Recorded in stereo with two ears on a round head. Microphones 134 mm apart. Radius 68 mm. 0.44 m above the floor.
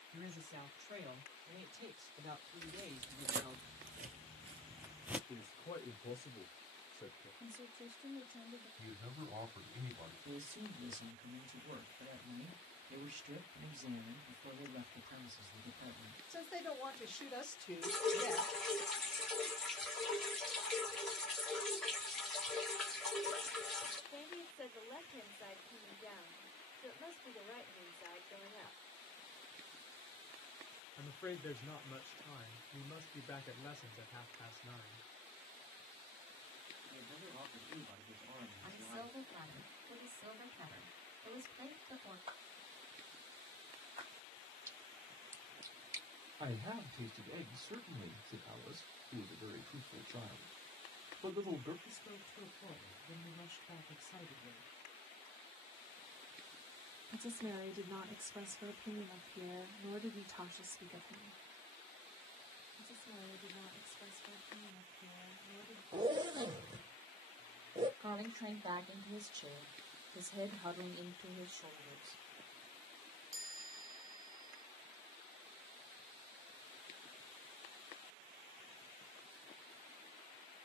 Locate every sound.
0.1 s a man speaking: 35° right (ahead or behind), 2 m; by 3.6 s 15° right (ahead or behind), 1.6 m
2.6 s footsteps: 60° right (ahead or behind), 1.2 m; by 5.2 s 10° right (ahead or behind), 0.6 m
5.3 s a man speaking: 25° left (ahead or behind), 0.8 m
7.4 s a woman speaking: 10° right (ahead or behind), 0.7 m
8.8 s a man speaking: 25° right (ahead or behind), 2.0 m
10.2 s a man speaking: 50° right (ahead or behind), 1.6 m
16.3 s a woman speaking: 5° left (ahead or behind), 1.1 m
17.8 s dripping: 5° left (ahead or behind), 1.4 m
24.1 s a woman speaking: 5° left (ahead or behind), 1.3 m
31.0 s a man speaking: 15° left (ahead or behind), 0.8 m
36.9 s a man speaking: 40° right (ahead or behind), 1.2 m
38.6 s a woman speaking: 25° right (ahead or behind), 1.9 m
42.3 s a clap: 35° right (ahead or behind), 1.5 m
44.7 s a splash: 20° right (ahead or behind), 0.7 m
46.4 s a man speaking: 30° right (ahead or behind), 0.8 m
51.9 s a woman speaking: 20° left (ahead or behind), 1.4 m
57.1 s a woman speaking: 20° right (ahead or behind), 1.1 m
62.7 s a woman speaking: 15° left (ahead or behind), 1.0 m
65.9 s a zipper: 30° right (ahead or behind), 0.6 m
68.0 s a woman speaking: 25° right (ahead or behind), 1.0 m
73.3 s a chime: 25° right (ahead or behind), 1.1 m